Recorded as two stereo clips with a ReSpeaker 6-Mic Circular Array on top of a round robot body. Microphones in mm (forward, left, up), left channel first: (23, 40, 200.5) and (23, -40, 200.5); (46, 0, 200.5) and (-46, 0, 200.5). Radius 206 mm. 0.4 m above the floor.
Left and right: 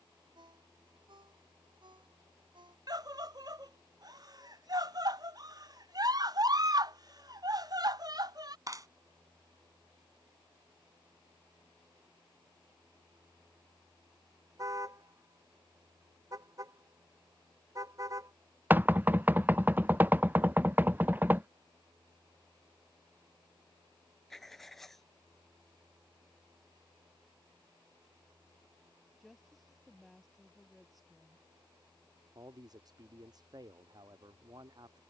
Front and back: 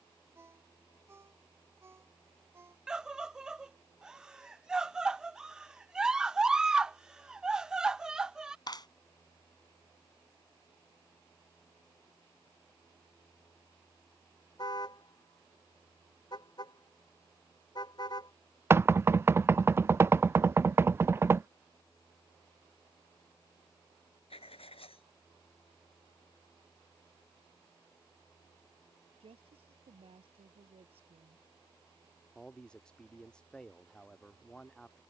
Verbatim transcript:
Justice is the master of the Redskin. All these expedients failed, however, one after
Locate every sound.
0.3 s a ringtone: 115° right
2.9 s a scream: 100° right
8.7 s a clap: 45° right
14.6 s a car horn: 40° right
18.7 s knocking: 140° right
24.3 s writing: 5° left
29.2 s a woman speaking: straight behind
32.4 s a man speaking: 80° right